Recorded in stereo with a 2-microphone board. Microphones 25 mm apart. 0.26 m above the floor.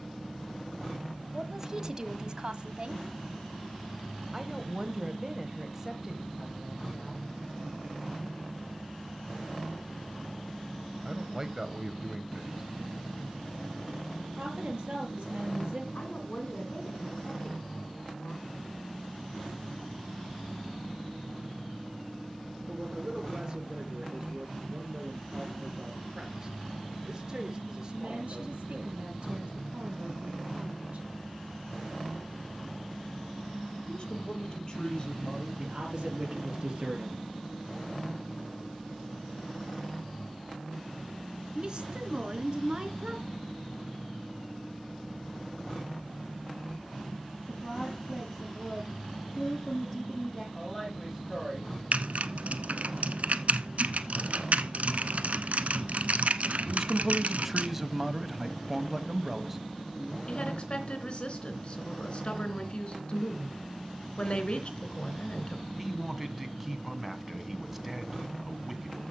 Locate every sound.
1.3 s a woman speaking: 15° right (ahead or behind), 1.4 m; by 3.1 s 45° right (ahead or behind), 1.5 m
4.3 s a woman speaking: 15° right (ahead or behind), 1.4 m
11.1 s a man speaking: 20° right (ahead or behind), 1.2 m
14.3 s a woman speaking: 50° right (ahead or behind), 6 m
15.9 s a woman speaking: 35° left (ahead or behind), 3 m
22.7 s a man speaking: 30° right (ahead or behind), 4 m
27.9 s a woman speaking: 60° right (ahead or behind), 6.5 m
33.9 s a man speaking: 30° left (ahead or behind), 5.5 m
35.6 s a man speaking: 45° right (ahead or behind), 4.5 m
41.5 s a woman speaking: 35° right (ahead or behind), 3 m
47.5 s a woman speaking: 5° left (ahead or behind), 8 m
50.5 s a woman speaking: 5° left (ahead or behind), 8 m
51.9 s typing on a keyboard: 65° right (ahead or behind), 0.9 m
56.7 s a man speaking: 10° right (ahead or behind), 1.2 m
60.3 s a woman speaking: 40° left (ahead or behind), 3 m
65.8 s a man speaking: 10° right (ahead or behind), 1.8 m